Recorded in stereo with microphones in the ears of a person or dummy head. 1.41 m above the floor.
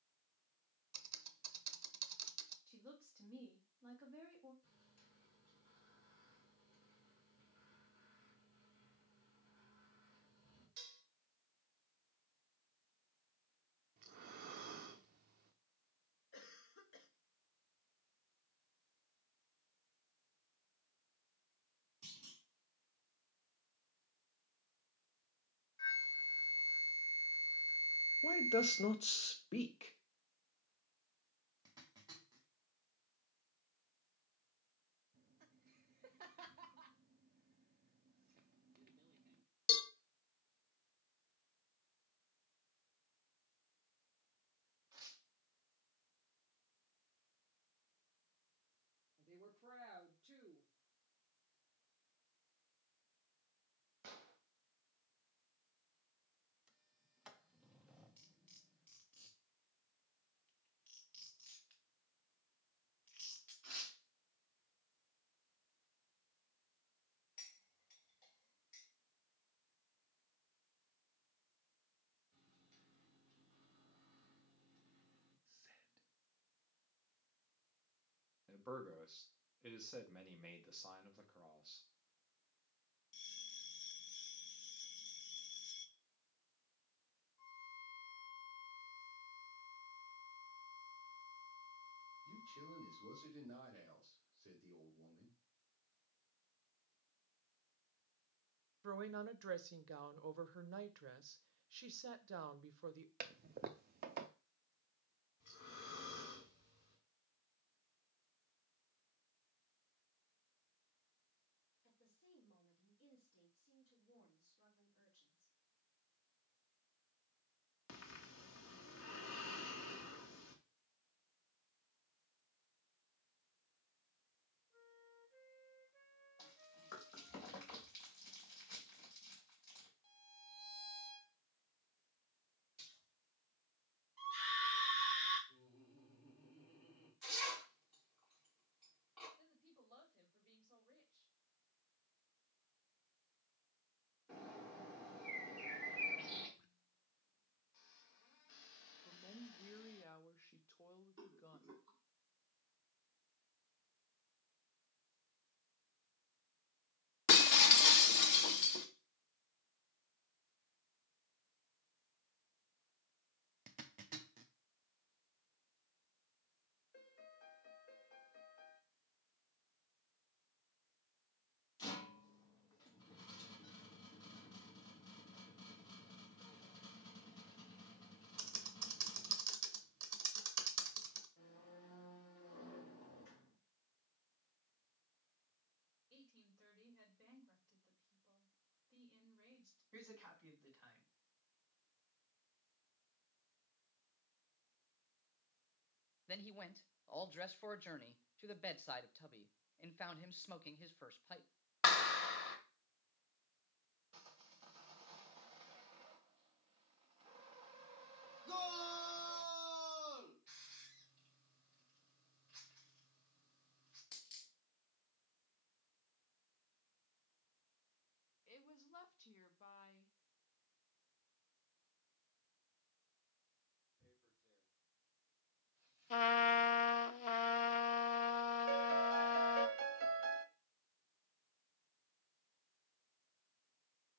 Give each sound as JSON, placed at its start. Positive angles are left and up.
{"t": 0.9, "sound": "typing on a keyboard", "side_deg": -75, "distance_m": 0.7}
{"t": 2.7, "sound": "a woman speaking", "side_deg": -10, "distance_m": 2.5}
{"t": 4.6, "sound": "a microwave", "side_deg": 50, "distance_m": 3.5}
{"t": 10.8, "sound": "dishes clattering", "side_deg": -55, "distance_m": 0.9}
{"t": 14.0, "sound": "breathing", "side_deg": -50, "distance_m": 0.7}
{"t": 16.3, "sound": "a cough", "side_deg": 65, "distance_m": 1.1}
{"t": 22.0, "sound": "a clunk", "side_deg": -30, "distance_m": 2.5}
{"t": 25.8, "sound": "a flute", "side_deg": 25, "distance_m": 0.6}
{"t": 28.2, "sound": "a woman speaking", "side_deg": 35, "distance_m": 0.7}
{"t": 31.6, "sound": "a zipper", "side_deg": -20, "distance_m": 1.5}
{"t": 35.1, "sound": "laughter", "side_deg": -40, "distance_m": 0.5}
{"t": 39.7, "sound": "a cowbell", "side_deg": 35, "distance_m": 0.6}
{"t": 44.9, "sound": "tearing paper", "side_deg": -20, "distance_m": 0.8}
{"t": 49.2, "sound": "a woman speaking", "side_deg": -30, "distance_m": 1.5}
{"t": 54.0, "sound": "an explosion", "side_deg": -60, "distance_m": 1.3}
{"t": 56.7, "sound": "a sliding door", "side_deg": 5, "distance_m": 0.5}
{"t": 58.2, "sound": "cutlery clinking", "side_deg": 10, "distance_m": 1.3}
{"t": 63.6, "sound": "tearing paper", "side_deg": -50, "distance_m": 3.0}
{"t": 67.4, "sound": "cutlery clinking", "side_deg": 50, "distance_m": 3.0}
{"t": 72.3, "sound": "a microwave", "side_deg": -45, "distance_m": 3.0}
{"t": 75.5, "sound": "whispering", "side_deg": -10, "distance_m": 0.5}
{"t": 78.5, "sound": "a man speaking", "side_deg": 0, "distance_m": 1.1}
{"t": 83.1, "sound": "a bell", "side_deg": 60, "distance_m": 0.6}
{"t": 87.4, "sound": "a violin", "side_deg": 50, "distance_m": 2.5}
{"t": 92.2, "sound": "a man speaking", "side_deg": -40, "distance_m": 2.5}
{"t": 98.8, "sound": "a woman speaking", "side_deg": -70, "distance_m": 0.7}
{"t": 103.2, "sound": "a toilet flushing", "side_deg": -45, "distance_m": 0.5}
{"t": 105.4, "sound": "breathing", "side_deg": 55, "distance_m": 3.5}
{"t": 111.8, "sound": "a woman speaking", "side_deg": 50, "distance_m": 3.0}
{"t": 117.9, "sound": "breathing", "side_deg": 80, "distance_m": 1.3}
{"t": 124.7, "sound": "a flute", "side_deg": 5, "distance_m": 2.0}
{"t": 126.4, "sound": "chewing", "side_deg": 50, "distance_m": 3.0}
{"t": 130.0, "sound": "a violin", "side_deg": 30, "distance_m": 1.4}
{"t": 132.8, "sound": "a splash", "side_deg": -25, "distance_m": 2.0}
{"t": 134.2, "sound": "a scream", "side_deg": 0, "distance_m": 4.0}
{"t": 135.5, "sound": "laughter", "side_deg": 20, "distance_m": 3.5}
{"t": 137.2, "sound": "a zipper", "side_deg": 5, "distance_m": 4.0}
{"t": 139.4, "sound": "a woman speaking", "side_deg": -25, "distance_m": 3.5}
{"t": 144.3, "sound": "a bird", "side_deg": 5, "distance_m": 4.0}
{"t": 146.6, "sound": "a squeak", "side_deg": 65, "distance_m": 0.6}
{"t": 149.1, "sound": "a woman speaking", "side_deg": 15, "distance_m": 0.6}
{"t": 151.2, "sound": "a rattle", "side_deg": -20, "distance_m": 2.0}
{"t": 157.3, "sound": "breaking glass", "side_deg": 60, "distance_m": 0.9}
{"t": 163.7, "sound": "a zipper", "side_deg": -35, "distance_m": 0.6}
{"t": 166.9, "sound": "a piano", "side_deg": 50, "distance_m": 0.9}
{"t": 171.8, "sound": "a rattle", "side_deg": 25, "distance_m": 1.0}
{"t": 178.4, "sound": "typing on a keyboard", "side_deg": -70, "distance_m": 0.9}
{"t": 181.4, "sound": "a squeak", "side_deg": 55, "distance_m": 1.9}
{"t": 186.1, "sound": "a woman speaking", "side_deg": 0, "distance_m": 4.0}
{"t": 189.9, "sound": "a man speaking", "side_deg": -10, "distance_m": 4.5}
{"t": 196.3, "sound": "a man speaking", "side_deg": 10, "distance_m": 0.6}
{"t": 201.8, "sound": "a clap", "side_deg": 65, "distance_m": 1.4}
{"t": 204.1, "sound": "sawing", "side_deg": -25, "distance_m": 0.8}
{"t": 208.4, "sound": "a shout", "side_deg": -20, "distance_m": 1.7}
{"t": 210.5, "sound": "a hiss", "side_deg": 0, "distance_m": 4.5}
{"t": 214.1, "sound": "a dropped coin", "side_deg": 55, "distance_m": 1.6}
{"t": 218.5, "sound": "a woman speaking", "side_deg": 40, "distance_m": 0.9}
{"t": 224.0, "sound": "tearing paper", "side_deg": -10, "distance_m": 4.5}
{"t": 226.1, "sound": "a trumpet", "side_deg": 40, "distance_m": 0.6}
{"t": 228.7, "sound": "a piano", "side_deg": -60, "distance_m": 0.7}